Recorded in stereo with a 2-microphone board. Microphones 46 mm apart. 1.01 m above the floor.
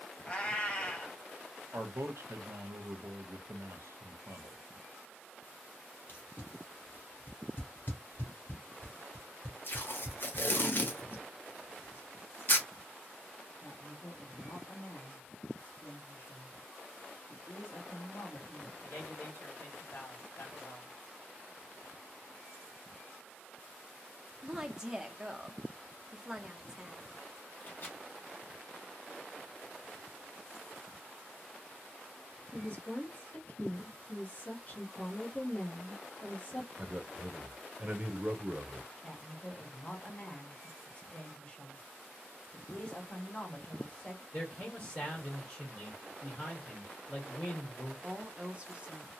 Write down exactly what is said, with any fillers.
Our boat had gone overboard with the mast in front of My dear girl, he flung out his hand. He was once a king who was such an honorable man and such... I got rubber, and I need rubber rubber. That nigger is not a man, explained Michonne. The breeze of chronometer set... There came a sound in the chimney behind him, like wind where all else was silent.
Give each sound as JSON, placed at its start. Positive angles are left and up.
{"t": 0.2, "sound": "a cat meowing", "side_deg": 25, "distance_m": 0.8}
{"t": 1.7, "sound": "a man speaking", "side_deg": -70, "distance_m": 0.6}
{"t": 6.1, "sound": "tape being pulled", "side_deg": 45, "distance_m": 1.5}
{"t": 9.7, "sound": "tape being pulled", "side_deg": 45, "distance_m": 0.7}
{"t": 13.6, "sound": "a woman speaking", "side_deg": 45, "distance_m": 1.1}
{"t": 18.8, "sound": "a man speaking", "side_deg": 60, "distance_m": 1.6}
{"t": 24.4, "sound": "a woman speaking", "side_deg": -15, "distance_m": 0.7}
{"t": 27.6, "sound": "a microwave", "side_deg": 50, "distance_m": 1.2}
{"t": 32.5, "sound": "a woman speaking", "side_deg": 35, "distance_m": 0.8}
{"t": 36.8, "sound": "a man speaking", "side_deg": -30, "distance_m": 0.5}
{"t": 39.0, "sound": "a woman speaking", "side_deg": 20, "distance_m": 1.2}
{"t": 44.3, "sound": "a man speaking", "side_deg": 15, "distance_m": 1.2}
{"t": 48.0, "sound": "a woman speaking", "side_deg": -25, "distance_m": 0.7}